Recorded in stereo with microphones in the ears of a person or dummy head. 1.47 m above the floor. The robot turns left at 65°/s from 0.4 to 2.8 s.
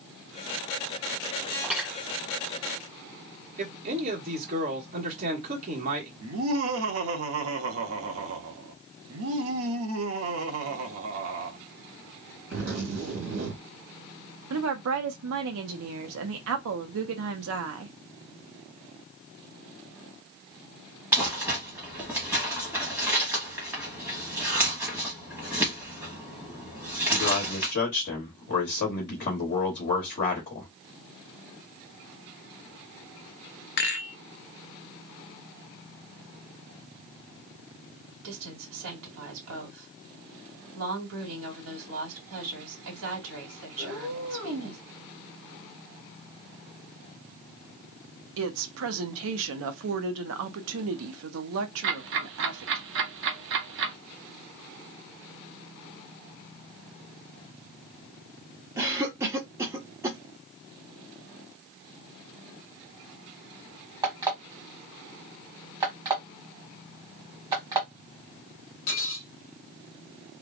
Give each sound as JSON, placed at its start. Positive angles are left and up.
{"t": 1.6, "sound": "cutlery clinking", "side_deg": 0, "distance_m": 0.7}
{"t": 3.6, "sound": "a man speaking", "side_deg": -40, "distance_m": 1.6}
{"t": 6.2, "sound": "laughter", "side_deg": -75, "distance_m": 1.0}
{"t": 12.5, "sound": "a zipper", "side_deg": -60, "distance_m": 2.0}
{"t": 14.5, "sound": "a woman speaking", "side_deg": -75, "distance_m": 0.6}
{"t": 21.1, "sound": "crumpling", "side_deg": -10, "distance_m": 1.0}
{"t": 27.1, "sound": "a man speaking", "side_deg": 50, "distance_m": 1.0}
{"t": 33.8, "sound": "a rattle", "side_deg": 55, "distance_m": 0.6}
{"t": 38.2, "sound": "a woman speaking", "side_deg": -80, "distance_m": 1.7}
{"t": 43.8, "sound": "a cat meowing", "side_deg": -70, "distance_m": 2.0}
{"t": 48.4, "sound": "a woman speaking", "side_deg": -75, "distance_m": 0.7}
{"t": 51.8, "sound": "ticking", "side_deg": -60, "distance_m": 0.5}
{"t": 58.8, "sound": "a cough", "side_deg": -15, "distance_m": 0.7}
{"t": 64.0, "sound": "an alarm clock", "side_deg": -20, "distance_m": 1.4}
{"t": 68.9, "sound": "cutlery clinking", "side_deg": 45, "distance_m": 0.8}